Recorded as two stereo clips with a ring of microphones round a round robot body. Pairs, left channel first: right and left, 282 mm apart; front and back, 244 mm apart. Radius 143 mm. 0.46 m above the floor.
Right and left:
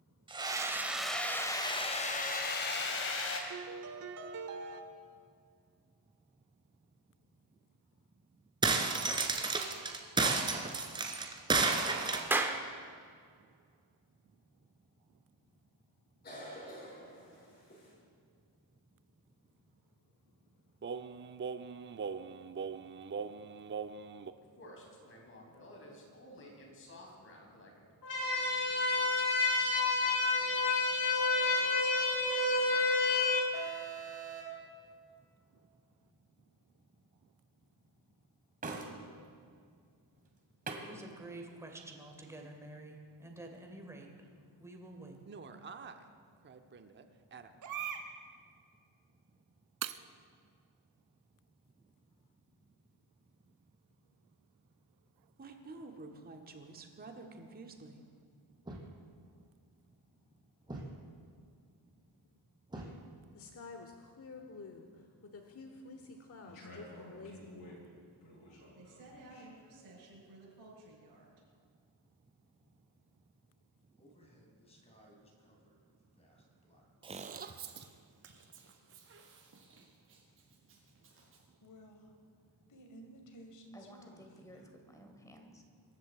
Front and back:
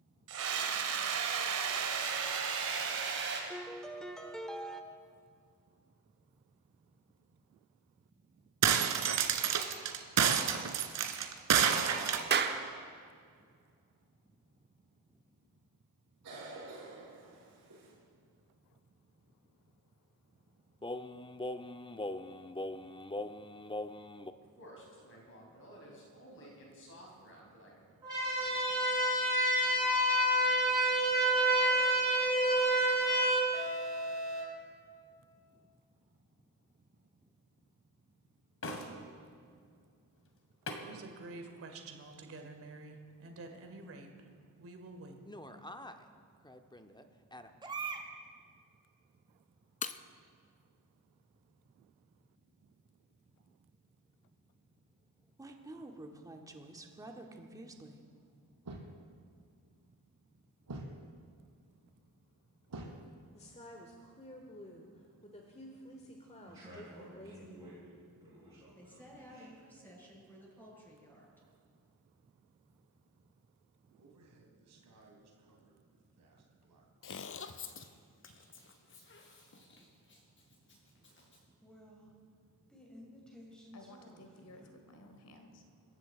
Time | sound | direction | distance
0.3 | a scream | 160° left | 2.5 m
3.5 | a piano | 85° left | 1.5 m
8.6 | breaking glass | 165° left | 1.4 m
12.3 | a clap | 170° left | 1.1 m
16.2 | a cough | 150° right | 6 m
20.8 | singing | 60° left | 0.6 m
24.4 | a man speaking | 45° right | 4 m
28.0 | a siren | 105° right | 8.5 m
33.5 | an alarm | 155° left | 8.5 m
38.6 | a door slam | 30° left | 2 m
40.8 | a woman speaking | 170° left | 2 m
45.2 | a woman speaking | 65° left | 0.9 m
47.6 | a baby crying | 110° left | 1.7 m
49.8 | breaking glass | 60° left | 0.6 m
55.4 | a woman speaking | 115° left | 1.5 m
58.6 | a thud | 165° left | 3 m
63.3 | a woman speaking | 60° right | 1.2 m
66.4 | a man speaking | 100° right | 8.5 m
68.8 | a woman speaking | 80° left | 8 m
74.0 | a man speaking | 160° right | 3 m
77.0 | footsteps | 20° left | 0.6 m
81.6 | a woman speaking | 85° right | 3 m
83.7 | a woman speaking | 10° right | 1.9 m